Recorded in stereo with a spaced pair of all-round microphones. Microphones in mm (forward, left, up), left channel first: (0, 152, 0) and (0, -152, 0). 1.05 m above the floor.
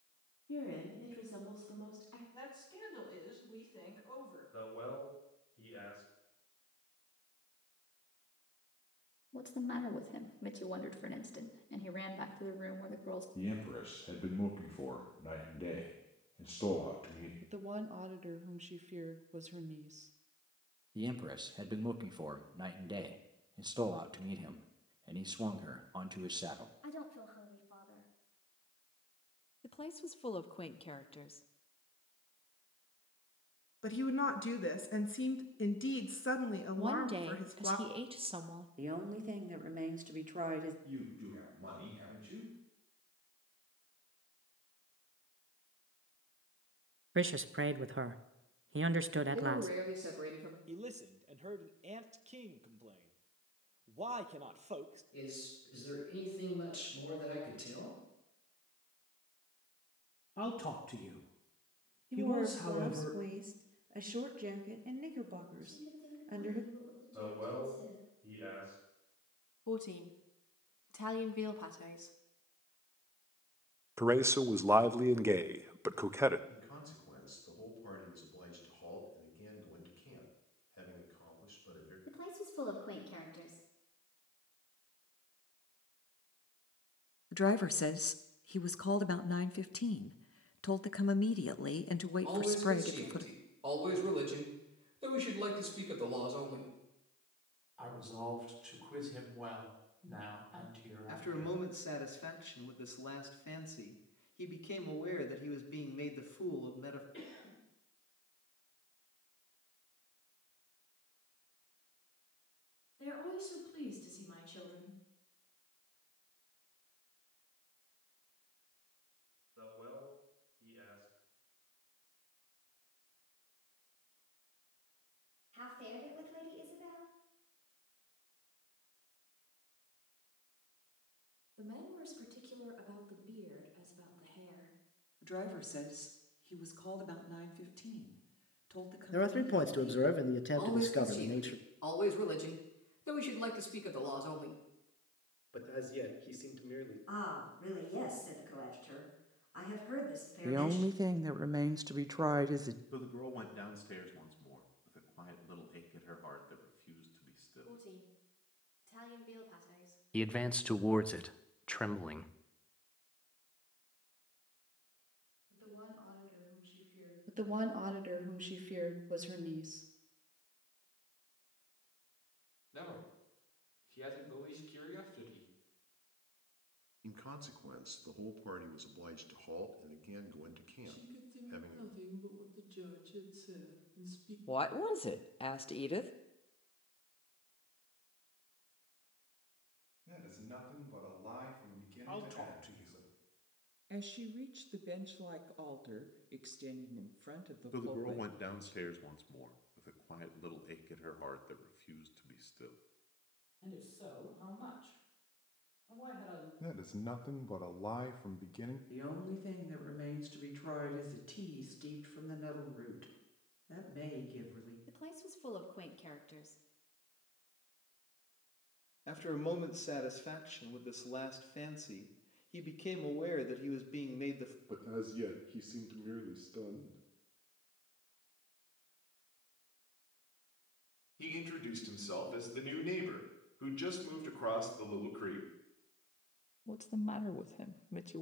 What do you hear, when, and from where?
0.5 s a woman speaking: 80° left, 2.5 m
2.3 s a woman speaking: 15° left (ahead or behind), 9 m
4.5 s a man speaking: 55° left (ahead or behind), 5.5 m
9.3 s a woman speaking: 40° left (ahead or behind), 1.8 m
13.3 s a man speaking: 20° left (ahead or behind), 1.4 m
17.4 s a woman speaking: 25° right (ahead or behind), 0.8 m
20.9 s a man speaking: 15° right (ahead or behind), 0.8 m
26.8 s a woman speaking: 60° left (ahead or behind), 1.9 m
29.6 s a woman speaking: 20° left (ahead or behind), 0.6 m
33.8 s a woman speaking: 40° left (ahead or behind), 0.9 m
36.8 s a woman speaking: 20° right (ahead or behind), 0.9 m
38.8 s a woman speaking: 25° right (ahead or behind), 1.4 m
40.8 s a man speaking: 40° right (ahead or behind), 4 m
47.1 s a man speaking: 45° right (ahead or behind), 0.6 m
49.3 s a man speaking: 50° right (ahead or behind), 1.4 m
50.7 s a man speaking: 25° right (ahead or behind), 0.8 m
55.1 s a man speaking: 55° left (ahead or behind), 4 m
60.4 s a man speaking: 30° left (ahead or behind), 1.2 m
62.1 s a woman speaking: 30° right (ahead or behind), 1.5 m
65.6 s a woman speaking: 85° left, 5 m
67.1 s a man speaking: 10° right (ahead or behind), 6 m
69.7 s a woman speaking: 80° left, 1.2 m
74.0 s a man speaking: 10° right (ahead or behind), 0.5 m
76.5 s a man speaking: 65° left (ahead or behind), 4.5 m
82.1 s a woman speaking: 60° left (ahead or behind), 2.0 m
87.3 s a woman speaking: 50° left (ahead or behind), 0.6 m
92.2 s a man speaking: 20° right (ahead or behind), 4.5 m
97.8 s a woman speaking: 5° right (ahead or behind), 7 m
101.1 s a man speaking: 80° left, 1.8 m
107.1 s a cough: 45° left (ahead or behind), 4 m
113.0 s a woman speaking: 55° left (ahead or behind), 8.5 m
119.6 s a man speaking: 65° right (ahead or behind), 5 m
125.5 s a woman speaking: 25° right (ahead or behind), 4 m
131.6 s a woman speaking: 60° right (ahead or behind), 3.5 m
135.2 s a woman speaking: 50° left (ahead or behind), 2.5 m
139.1 s a man speaking: 40° left (ahead or behind), 0.9 m
140.6 s a man speaking: 80° left, 2 m
145.5 s a man speaking: 50° left (ahead or behind), 3 m
147.1 s a woman speaking: 50° left (ahead or behind), 8.5 m
150.4 s a woman speaking: 15° right (ahead or behind), 0.6 m
152.9 s a man speaking: 45° left (ahead or behind), 1.6 m
157.7 s a woman speaking: 35° left (ahead or behind), 3 m
160.1 s a man speaking: 5° left (ahead or behind), 0.5 m
165.5 s a woman speaking: 85° right, 5 m
167.3 s a woman speaking: 25° right (ahead or behind), 1.6 m
172.7 s a man speaking: 70° left (ahead or behind), 3.5 m
177.0 s a man speaking: 65° right (ahead or behind), 1.2 m
180.8 s a woman speaking: 50° right (ahead or behind), 3 m
184.5 s a woman speaking: 20° left (ahead or behind), 0.6 m
190.1 s a man speaking: 20° right (ahead or behind), 9 m
192.1 s a man speaking: 50° left (ahead or behind), 2 m
193.9 s a woman speaking: 40° right (ahead or behind), 0.9 m
197.7 s a man speaking: 35° left (ahead or behind), 0.9 m
203.6 s a man speaking: 20° left (ahead or behind), 7 m
206.6 s a man speaking: 15° left (ahead or behind), 0.6 m
208.9 s a woman speaking: 45° left (ahead or behind), 3 m
214.9 s a woman speaking: 20° left (ahead or behind), 1.4 m
219.1 s a man speaking: 25° left (ahead or behind), 1.4 m
224.7 s a man speaking: 15° right (ahead or behind), 1.4 m
231.2 s a man speaking: 75° left (ahead or behind), 3 m
236.7 s a woman speaking: 25° left (ahead or behind), 0.5 m